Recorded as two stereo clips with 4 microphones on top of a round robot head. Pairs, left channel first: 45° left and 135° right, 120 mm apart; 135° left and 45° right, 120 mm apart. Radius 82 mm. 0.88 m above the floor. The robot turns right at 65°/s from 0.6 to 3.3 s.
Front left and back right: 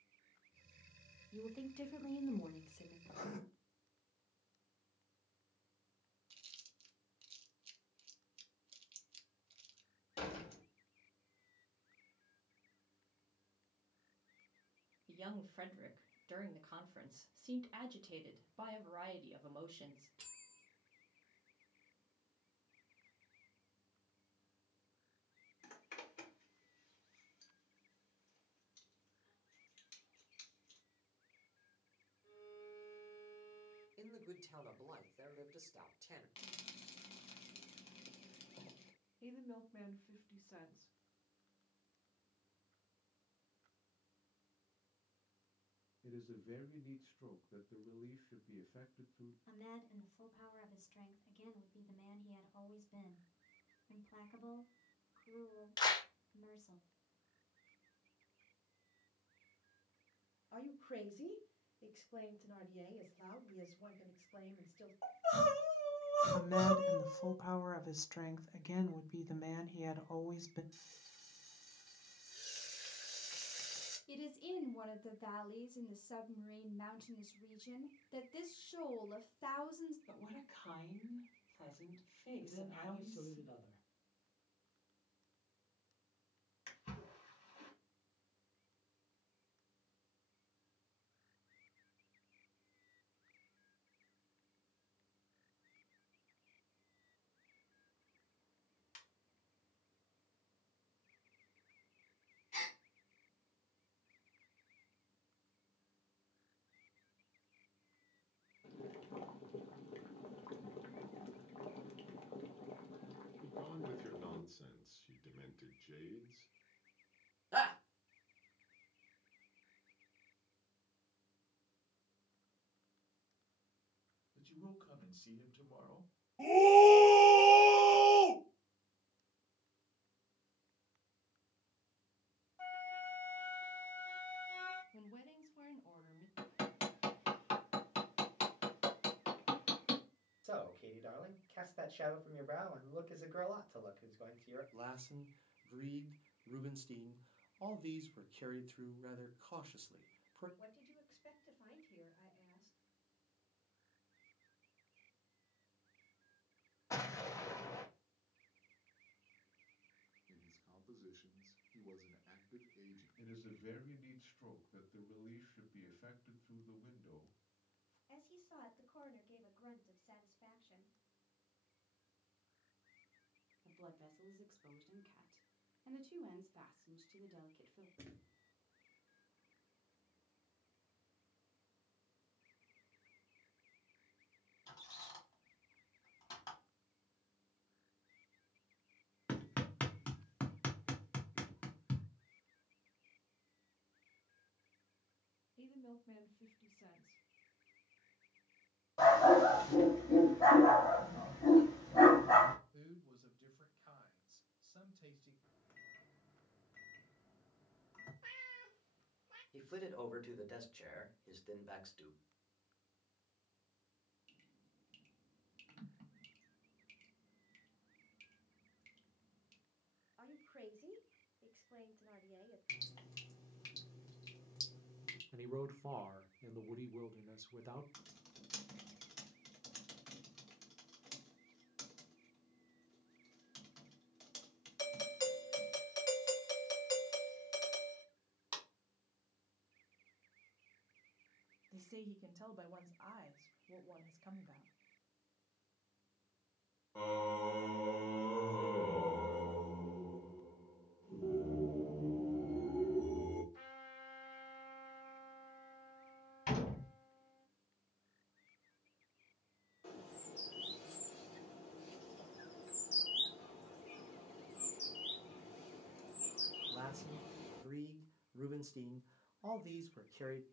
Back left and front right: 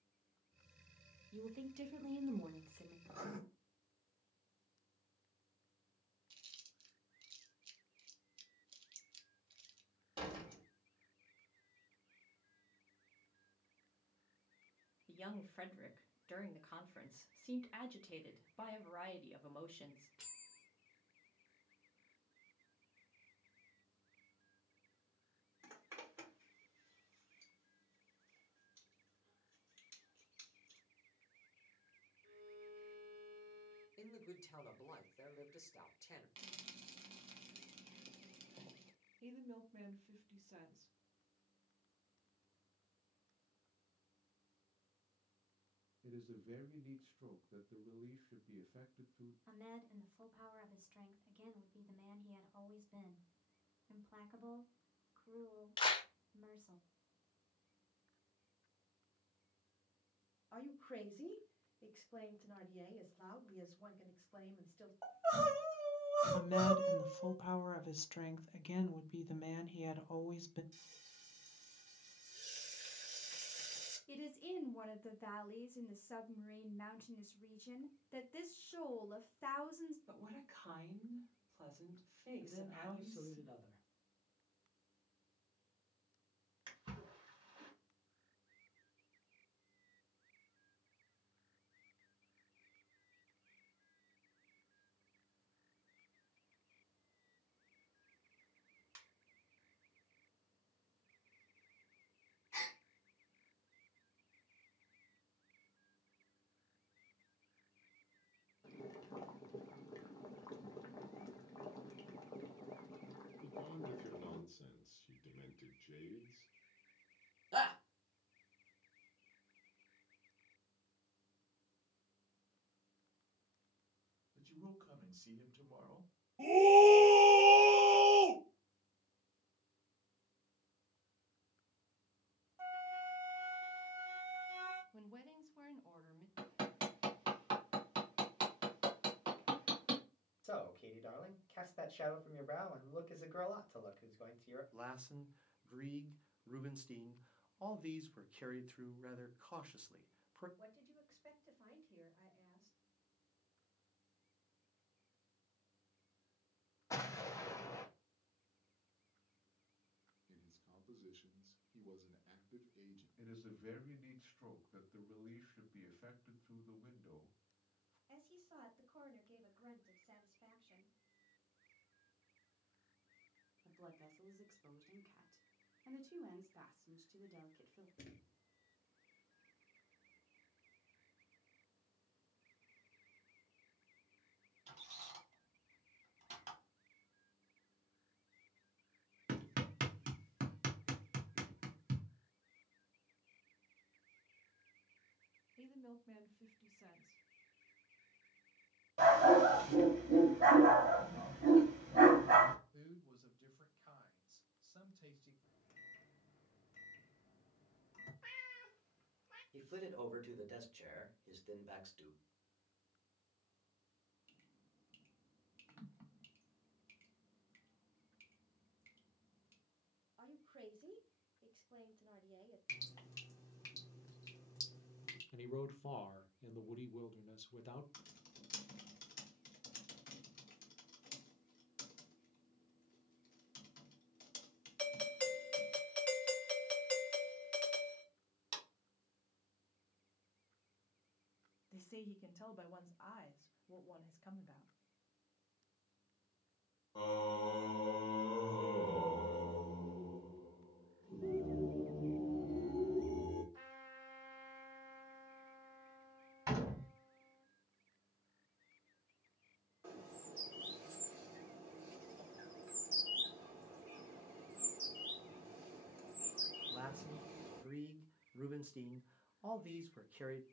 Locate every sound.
1.3 s a woman speaking: 65° right, 0.7 m; by 3.0 s 45° left, 0.7 m
3.0 s writing: 20° left, 1.3 m; by 3.4 s 35° left, 1.3 m
6.3 s chewing: 90° right, 0.5 m
10.2 s a door slam: 5° left, 1.5 m
15.1 s a woman speaking: 150° right, 0.7 m
20.2 s a bell: 135° right, 0.6 m
25.6 s a zipper: 25° left, 1.5 m
32.2 s a violin: 15° right, 1.0 m
34.0 s a man speaking: straight behind, 1.0 m
36.4 s frying: straight ahead, 0.6 m
39.2 s a woman speaking: 30° right, 1.1 m
46.0 s a man speaking: 10° right, 0.7 m
49.5 s a woman speaking: 30° left, 1.2 m
55.8 s a clap: 95° left, 0.6 m
60.5 s a woman speaking: 55° left, 1.1 m
65.0 s crying: 25° left, 1.7 m
66.3 s a woman speaking: 105° left, 0.5 m
70.7 s frying: 50° right, 1.6 m
74.1 s a woman speaking: 70° left, 0.6 m
80.1 s a woman speaking: 20° left, 1.8 m
82.4 s a man speaking: 35° left, 1.3 m
86.7 s a splash: 10° left, 1.6 m
99.0 s a ringtone: 25° left, 1.1 m
102.5 s a gasp: 70° left, 1.0 m
108.6 s boiling: 75° left, 0.7 m
113.4 s a man speaking: 135° left, 0.7 m
117.5 s a shout: 65° right, 1.1 m
124.3 s a man speaking: 15° left, 1.7 m
126.4 s a scream: 50° right, 1.7 m
132.6 s a flute: 10° right, 0.7 m
134.9 s a woman speaking: 40° left, 0.9 m
136.4 s hammering: 5° left, 0.9 m
140.4 s a man speaking: 165° right, 0.9 m
144.7 s a man speaking: 125° right, 0.7 m
150.6 s a woman speaking: 20° left, 1.8 m
156.9 s an explosion: 90° left, 0.7 m
160.3 s a man speaking: 70° right, 0.9 m
163.2 s a man speaking: 35° left, 1.5 m
168.1 s a woman speaking: straight ahead, 1.5 m
173.7 s a woman speaking: 105° right, 0.8 m
178.0 s a thud: 155° left, 0.6 m
184.7 s a squeak: 15° right, 1.2 m
189.3 s hammering: 35° right, 0.7 m
195.6 s a woman speaking: 40° left, 1.2 m
199.0 s a dog barking: 15° right, 1.1 m
202.7 s a man speaking: 90° right, 1.0 m
205.4 s a microwave: 120° left, 0.6 m
208.2 s a cat meowing: 150° right, 0.5 m
209.5 s a man speaking: 40° right, 1.4 m
214.3 s dripping: 120° right, 0.9 m
220.2 s a woman speaking: 65° right, 0.9 m
222.7 s dripping: 90° left, 0.5 m
225.3 s a man speaking: 160° left, 0.6 m
227.9 s typing on a keyboard: 140° left, 0.6 m
234.8 s a doorbell: 65° left, 0.9 m
238.5 s a clap: 60° right, 1.4 m
241.7 s a woman speaking: 170° right, 0.6 m
246.9 s singing: 110° left, 1.1 m
253.5 s a trumpet: 20° left, 1.8 m
256.5 s a door slam: 20° left, 1.8 m
259.8 s a bird: 25° left, 1.6 m
266.7 s a man speaking: 110° right, 0.7 m